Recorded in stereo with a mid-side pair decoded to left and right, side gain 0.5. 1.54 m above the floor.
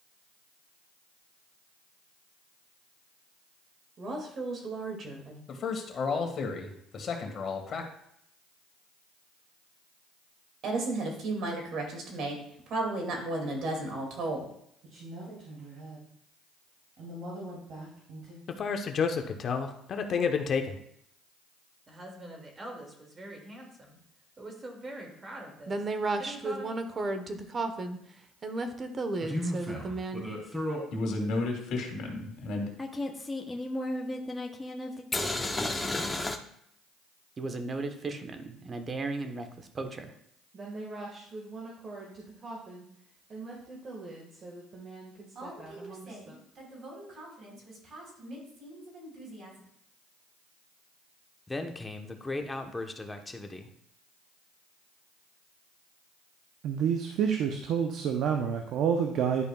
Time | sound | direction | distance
4.0 | a woman speaking | 45° right | 2 m
5.5 | a man speaking | 45° left | 1.7 m
10.6 | a woman speaking | 65° right | 2.5 m
14.8 | a woman speaking | 65° right | 3 m
18.5 | a man speaking | 50° left | 0.9 m
21.9 | a woman speaking | 30° right | 2.5 m
25.7 | a woman speaking | 35° right | 1.1 m
29.2 | a man speaking | 5° right | 3 m
30.9 | a man speaking | 70° left | 2 m
32.8 | a woman speaking | 15° left | 1.0 m
35.1 | boiling | 10° left | 0.8 m
37.4 | a man speaking | 35° right | 1.1 m
40.5 | a woman speaking | 40° right | 1.8 m
45.4 | a woman speaking | 50° right | 4 m
51.5 | a man speaking | 15° left | 1.1 m
56.6 | a man speaking | 65° right | 0.7 m